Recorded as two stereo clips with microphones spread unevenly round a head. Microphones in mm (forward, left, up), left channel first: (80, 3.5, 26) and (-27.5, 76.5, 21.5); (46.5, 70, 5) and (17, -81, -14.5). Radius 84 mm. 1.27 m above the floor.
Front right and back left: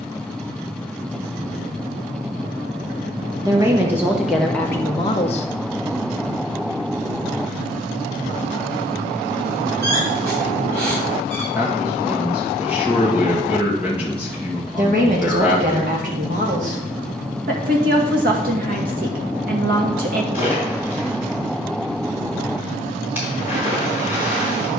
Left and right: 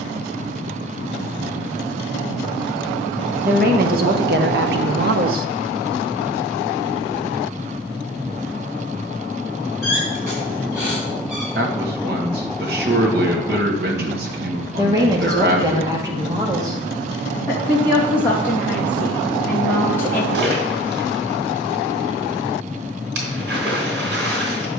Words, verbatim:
Their raiment is altogether after your models. These ones assuredly have better inventions to do. Their raiment is altogether after your models. But Frithiof was often homesick and longed to enter.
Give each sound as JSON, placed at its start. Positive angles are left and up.
{"t": 3.5, "sound": "a woman speaking", "azimuth_deg": -145, "distance_m": 1.5}
{"t": 9.8, "sound": "a squeak", "azimuth_deg": 170, "distance_m": 4.5}
{"t": 11.6, "sound": "a man speaking", "azimuth_deg": -135, "distance_m": 1.9}
{"t": 14.8, "sound": "a woman speaking", "azimuth_deg": -170, "distance_m": 1.9}
{"t": 17.5, "sound": "a woman speaking", "azimuth_deg": 160, "distance_m": 2.0}
{"t": 20.3, "sound": "a splash", "azimuth_deg": -135, "distance_m": 3.5}